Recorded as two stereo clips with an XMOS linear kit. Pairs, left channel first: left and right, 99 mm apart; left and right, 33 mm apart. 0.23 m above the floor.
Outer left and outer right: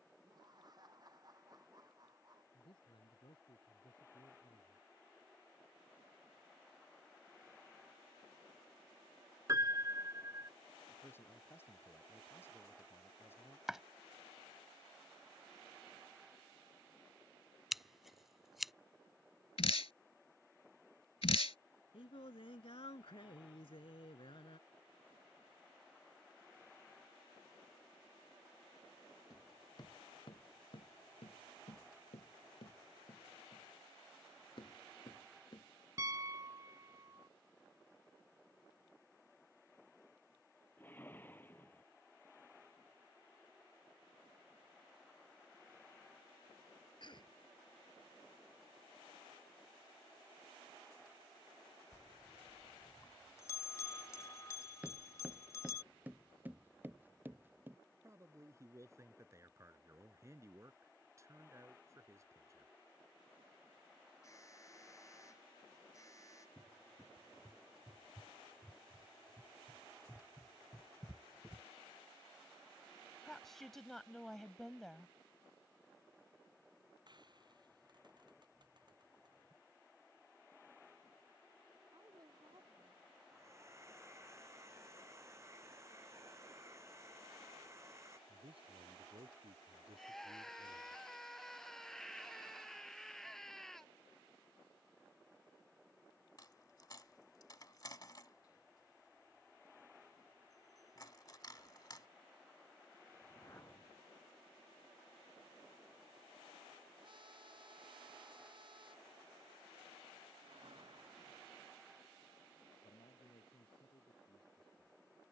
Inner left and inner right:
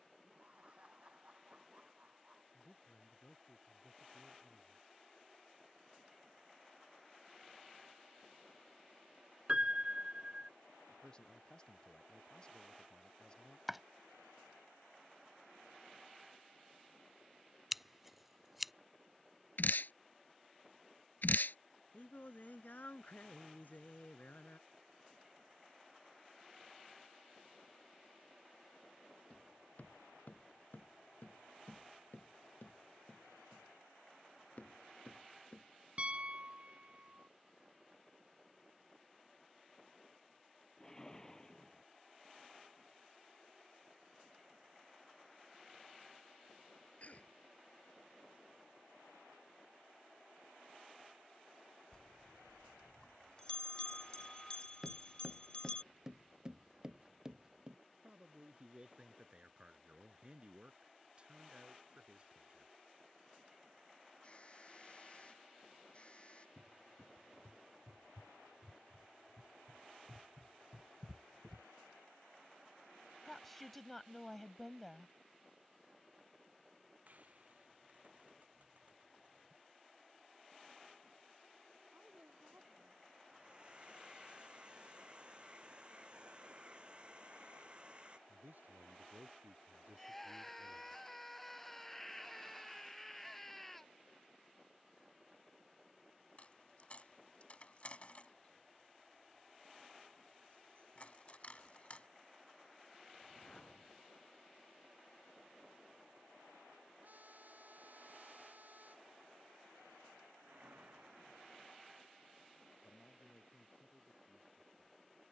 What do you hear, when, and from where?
0.2 s laughter: 45° right (ahead or behind); by 2.4 s 40° right (ahead or behind)
2.5 s a man speaking: 60° left (ahead or behind)
9.5 s a piano: 35° right (ahead or behind)
10.9 s a man speaking: 25° left (ahead or behind)
13.7 s chopping: 5° right (ahead or behind)
17.7 s scissors: 5° right (ahead or behind)
19.6 s dripping: 85° left
21.9 s singing: 70° left (ahead or behind)
29.3 s footsteps: 40° left (ahead or behind); by 35.7 s 45° left (ahead or behind)
36.0 s a piano: 35° right (ahead or behind)
40.8 s a whoosh: 20° left (ahead or behind)
47.0 s a cough: 50° left (ahead or behind)
51.9 s a bell: 30° left (ahead or behind)
54.8 s footsteps: 15° right (ahead or behind); by 57.8 s 20° right (ahead or behind)
58.0 s a man speaking: 30° right (ahead or behind)
64.2 s an alarm: 35° left (ahead or behind)
66.6 s a cupboard door: 15° right (ahead or behind)
73.2 s a woman speaking: 5° left (ahead or behind)
77.1 s frying: 50° right (ahead or behind)
81.9 s a woman speaking: 40° right (ahead or behind)
83.3 s a hair dryer: 30° right (ahead or behind)
88.3 s a man speaking: 70° right (ahead or behind)
90.0 s a scream: 5° left (ahead or behind)
96.4 s a dropped coin: 40° left (ahead or behind)
103.2 s a whoosh: 30° left (ahead or behind)
107.0 s a trumpet: 55° right (ahead or behind)
110.4 s a whoosh: 60° right (ahead or behind)
112.8 s a man speaking: 65° left (ahead or behind)